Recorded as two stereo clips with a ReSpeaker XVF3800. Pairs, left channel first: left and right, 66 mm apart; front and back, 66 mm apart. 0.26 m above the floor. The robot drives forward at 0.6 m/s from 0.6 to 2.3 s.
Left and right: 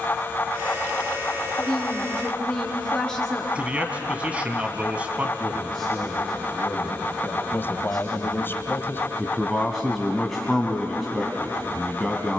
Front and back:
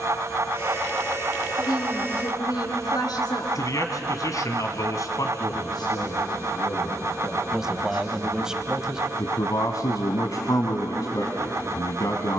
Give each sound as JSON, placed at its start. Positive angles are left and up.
{"t": 1.6, "sound": "a woman speaking", "azimuth_deg": 10, "distance_m": 4.0}
{"t": 3.5, "sound": "a man speaking", "azimuth_deg": -20, "distance_m": 2.0}
{"t": 5.4, "sound": "a man speaking", "azimuth_deg": 0, "distance_m": 4.5}
{"t": 7.5, "sound": "a man speaking", "azimuth_deg": 110, "distance_m": 1.4}
{"t": 9.2, "sound": "a man speaking", "azimuth_deg": 5, "distance_m": 1.8}